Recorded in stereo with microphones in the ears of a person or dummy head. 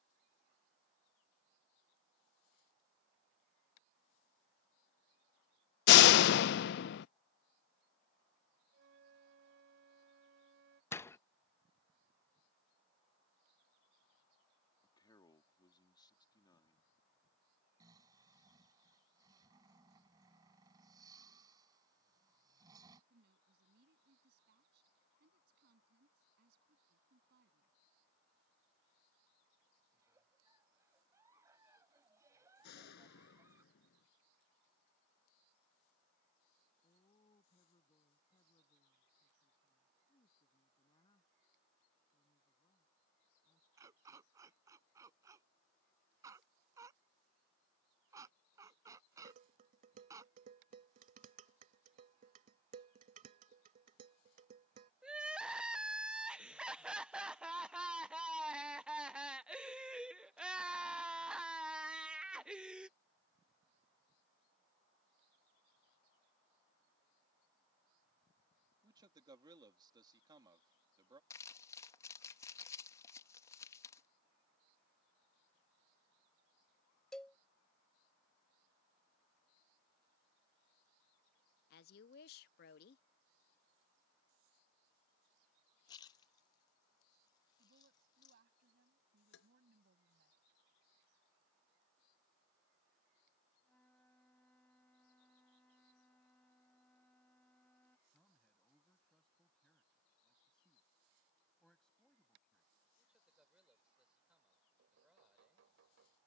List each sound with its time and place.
5.9 s a door slam: 65° left (ahead or behind)
8.7 s a flute: 75° right (ahead or behind)
10.9 s a door slam: 20° left (ahead or behind)
14.8 s a man speaking: 30° left (ahead or behind)
17.8 s snoring: 30° right (ahead or behind)
23.1 s a woman speaking: 65° right (ahead or behind)
29.9 s a giggle: 20° right (ahead or behind)
32.6 s a door slam: 70° left (ahead or behind)
36.8 s a woman speaking: 40° left (ahead or behind)
43.8 s a dog barking: 25° right (ahead or behind)
49.2 s dishes clattering: 40° right (ahead or behind)
55.0 s crying: 5° left (ahead or behind)
68.8 s a man speaking: 30° right (ahead or behind)
71.3 s crumpling: 15° left (ahead or behind)
77.1 s a cowbell: 10° left (ahead or behind)
81.7 s a woman speaking: 50° left (ahead or behind)
85.9 s a splash: 20° left (ahead or behind)
87.6 s a woman speaking: 65° right (ahead or behind)
89.3 s tapping: 80° left
93.6 s a flute: 20° left (ahead or behind)
98.1 s a man speaking: 10° left (ahead or behind)
103.0 s a man speaking: 10° right (ahead or behind)
104.8 s knocking: 80° right